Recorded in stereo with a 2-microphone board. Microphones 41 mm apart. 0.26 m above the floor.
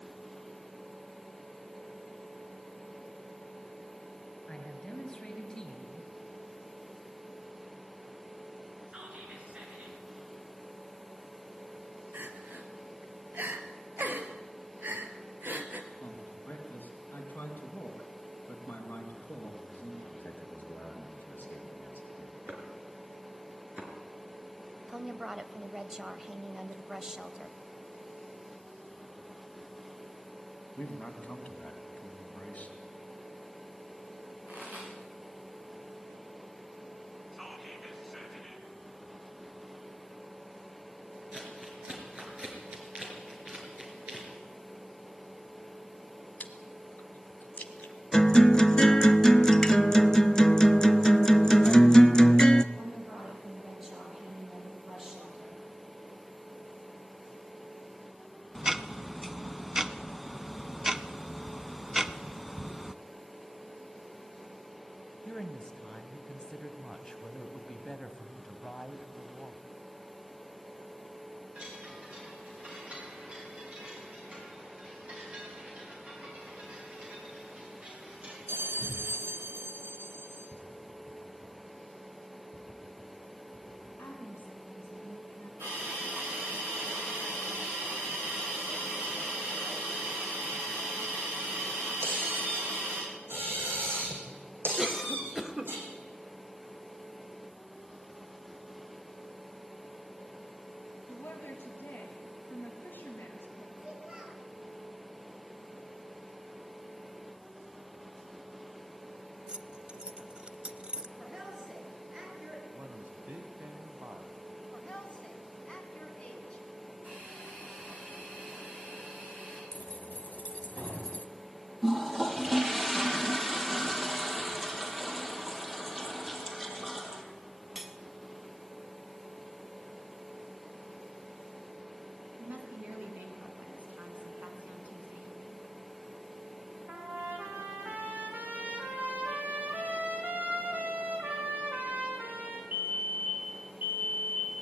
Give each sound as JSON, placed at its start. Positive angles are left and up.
{"t": 4.5, "sound": "a man speaking", "side_deg": 15, "distance_m": 3.5}
{"t": 8.9, "sound": "whispering", "side_deg": -30, "distance_m": 4.5}
{"t": 12.1, "sound": "crying", "side_deg": -55, "distance_m": 1.6}
{"t": 16.0, "sound": "a man speaking", "side_deg": 50, "distance_m": 2.5}
{"t": 20.0, "sound": "a man speaking", "side_deg": 45, "distance_m": 5.0}
{"t": 22.5, "sound": "chopping", "side_deg": -40, "distance_m": 3.5}
{"t": 24.9, "sound": "a woman speaking", "side_deg": -20, "distance_m": 0.9}
{"t": 30.8, "sound": "a man speaking", "side_deg": 35, "distance_m": 2.5}
{"t": 34.5, "sound": "a pop", "side_deg": -50, "distance_m": 6.0}
{"t": 37.3, "sound": "whispering", "side_deg": 0, "distance_m": 2.5}
{"t": 41.3, "sound": "crumpling", "side_deg": -35, "distance_m": 5.0}
{"t": 46.4, "sound": "chewing", "side_deg": 45, "distance_m": 1.3}
{"t": 48.1, "sound": "a guitar", "side_deg": 20, "distance_m": 0.6}
{"t": 52.7, "sound": "a woman speaking", "side_deg": -20, "distance_m": 7.0}
{"t": 58.5, "sound": "ticking", "side_deg": -15, "distance_m": 0.5}
{"t": 65.2, "sound": "a woman speaking", "side_deg": 20, "distance_m": 1.2}
{"t": 71.5, "sound": "a chime", "side_deg": -40, "distance_m": 6.5}
{"t": 78.5, "sound": "a bell", "side_deg": -80, "distance_m": 1.4}
{"t": 80.5, "sound": "tapping", "side_deg": -40, "distance_m": 4.0}
{"t": 84.0, "sound": "a woman speaking", "side_deg": 65, "distance_m": 3.5}
{"t": 85.6, "sound": "a hiss", "side_deg": -85, "distance_m": 8.5}
{"t": 92.0, "sound": "a squeak", "side_deg": -70, "distance_m": 4.5}
{"t": 94.8, "sound": "a cough", "side_deg": -15, "distance_m": 1.2}
{"t": 101.1, "sound": "a woman speaking", "side_deg": 55, "distance_m": 1.8}
{"t": 103.8, "sound": "a child speaking", "side_deg": -20, "distance_m": 3.5}
{"t": 109.5, "sound": "keys jangling", "side_deg": -30, "distance_m": 0.7}
{"t": 111.2, "sound": "a woman speaking", "side_deg": -20, "distance_m": 5.0}
{"t": 112.7, "sound": "a man speaking", "side_deg": -50, "distance_m": 1.3}
{"t": 114.7, "sound": "a woman speaking", "side_deg": 25, "distance_m": 3.0}
{"t": 117.0, "sound": "a hiss", "side_deg": -50, "distance_m": 9.0}
{"t": 119.7, "sound": "keys jangling", "side_deg": 45, "distance_m": 1.5}
{"t": 121.8, "sound": "a toilet flushing", "side_deg": -5, "distance_m": 3.5}
{"t": 127.8, "sound": "cutlery clinking", "side_deg": -5, "distance_m": 1.1}
{"t": 132.4, "sound": "a woman speaking", "side_deg": -45, "distance_m": 3.0}
{"t": 136.9, "sound": "a trumpet", "side_deg": -50, "distance_m": 2.5}
{"t": 142.7, "sound": "a fire alarm", "side_deg": -50, "distance_m": 4.0}